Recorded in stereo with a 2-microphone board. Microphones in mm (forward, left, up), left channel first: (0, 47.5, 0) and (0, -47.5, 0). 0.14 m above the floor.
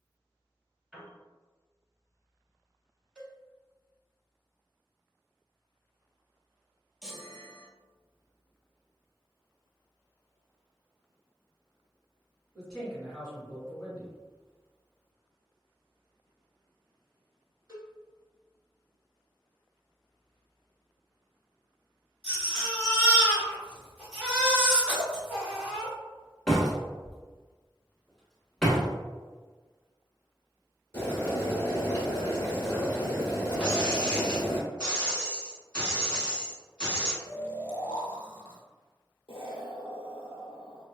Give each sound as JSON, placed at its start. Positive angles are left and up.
{"t": 0.9, "sound": "a piano", "side_deg": -10, "distance_m": 1.5}
{"t": 3.1, "sound": "a cowbell", "side_deg": -10, "distance_m": 0.7}
{"t": 7.0, "sound": "a chime", "side_deg": -5, "distance_m": 0.6}
{"t": 12.6, "sound": "a man speaking", "side_deg": 10, "distance_m": 1.7}
{"t": 17.7, "sound": "a cowbell", "side_deg": -40, "distance_m": 1.0}
{"t": 22.2, "sound": "a baby crying", "side_deg": -15, "distance_m": 1.6}
{"t": 26.5, "sound": "a door slam", "side_deg": 5, "distance_m": 0.9}
{"t": 30.9, "sound": "boiling", "side_deg": 25, "distance_m": 1.2}
{"t": 33.6, "sound": "breaking glass", "side_deg": 15, "distance_m": 0.9}
{"t": 37.2, "sound": "snoring", "side_deg": 20, "distance_m": 0.5}
{"t": 39.3, "sound": "an explosion", "side_deg": 70, "distance_m": 0.8}